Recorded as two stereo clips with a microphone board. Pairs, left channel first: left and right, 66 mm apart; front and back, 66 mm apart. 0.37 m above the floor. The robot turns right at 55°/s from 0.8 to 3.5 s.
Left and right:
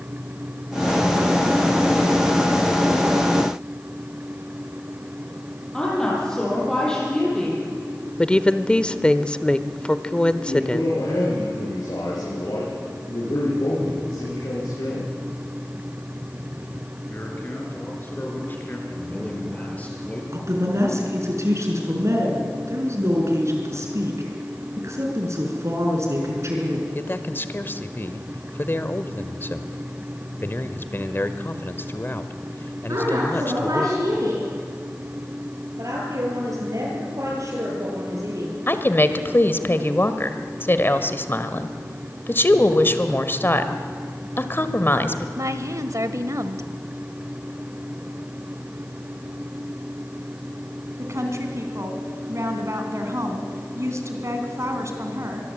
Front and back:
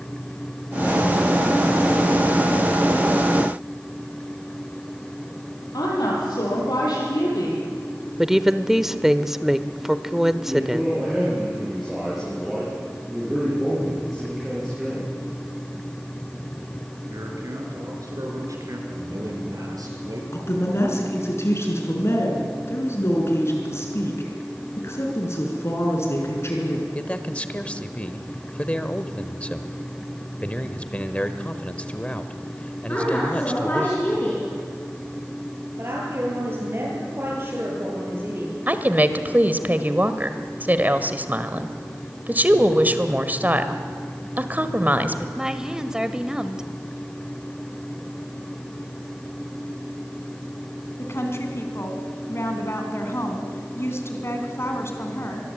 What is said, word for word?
I'm not sore. Why should you be? But even these things make for coincidence. At the monastic institutions for men, there is no occasion to speak, except in so far as they contribute. Yet that can scarcely be, for they are older than himself. Veneri has been in their confidence throughout, and has done much to avoid. But I feel one is never quite sure of what one is eating. I can make to please Peggy Walker, said Elsie, smiling. But you will wish for more style. A compromise. But my hands are benumbed. The country people, round about their home, used to beg flowers from her.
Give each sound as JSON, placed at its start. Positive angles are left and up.
{"t": 5.7, "sound": "a woman speaking", "azimuth_deg": 10, "distance_m": 10.0}
{"t": 8.2, "sound": "a woman speaking", "azimuth_deg": 115, "distance_m": 0.8}
{"t": 10.5, "sound": "a man speaking", "azimuth_deg": 95, "distance_m": 7.5}
{"t": 17.1, "sound": "a man speaking", "azimuth_deg": 150, "distance_m": 5.5}
{"t": 18.9, "sound": "a man speaking", "azimuth_deg": 155, "distance_m": 7.0}
{"t": 20.3, "sound": "a woman speaking", "azimuth_deg": -50, "distance_m": 5.0}
{"t": 26.9, "sound": "a man speaking", "azimuth_deg": 60, "distance_m": 1.3}
{"t": 32.9, "sound": "a woman speaking", "azimuth_deg": -65, "distance_m": 5.0}
{"t": 35.8, "sound": "a woman speaking", "azimuth_deg": -130, "distance_m": 8.5}
{"t": 38.7, "sound": "a woman speaking", "azimuth_deg": 130, "distance_m": 1.5}
{"t": 45.4, "sound": "a woman speaking", "azimuth_deg": -105, "distance_m": 1.3}
{"t": 51.0, "sound": "a woman speaking", "azimuth_deg": -50, "distance_m": 3.5}